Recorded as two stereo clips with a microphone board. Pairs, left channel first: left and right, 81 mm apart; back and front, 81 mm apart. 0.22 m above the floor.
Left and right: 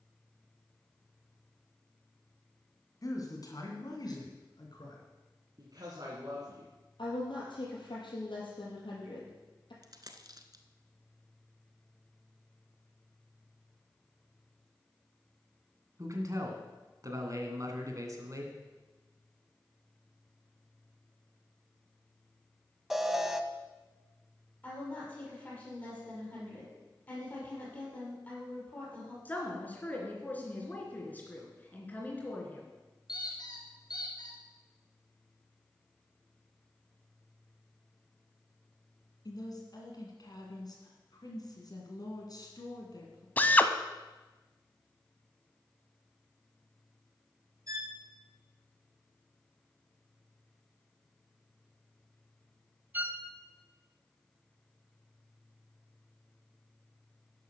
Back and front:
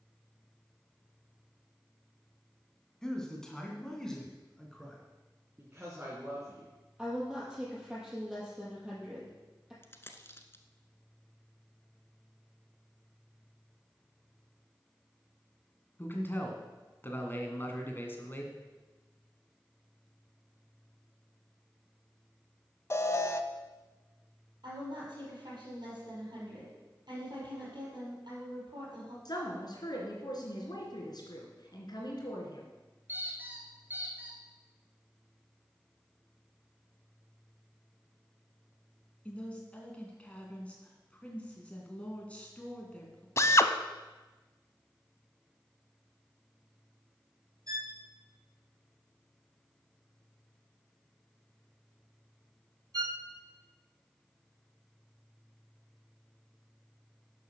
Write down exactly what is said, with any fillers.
"Is the time rising?" I cried. "Because I love you." I will not take a fraction less than a hundred. "Who can tell?" the valet muttered evasively. I will not take a fraction less than a hundred. And if I cannot get them, I will report the whole... Someone was hurriedly forcing his way through this group and coming toward him. In those elegant caverns, princes and lords stored their pleasure.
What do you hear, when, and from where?
3.0 s a man speaking: 100° left, 2.5 m; by 5.0 s 95° left, 3 m
5.6 s a woman speaking: 70° right, 2.5 m
7.0 s a woman speaking: 80° left, 5.5 m
9.8 s a dropped coin: 125° right, 0.9 m
16.0 s a man speaking: 125° right, 2 m
22.9 s an alarm: 175° right, 0.8 m
24.6 s a woman speaking: 25° left, 6.5 m
29.2 s a woman speaking: 160° left, 3 m
33.1 s a squeak: 65° left, 2 m
39.2 s a woman speaking: 110° left, 2.5 m
43.4 s a drill: 150° left, 0.6 m
47.7 s a violin: 45° right, 1.8 m
52.9 s a violin: 25° right, 0.8 m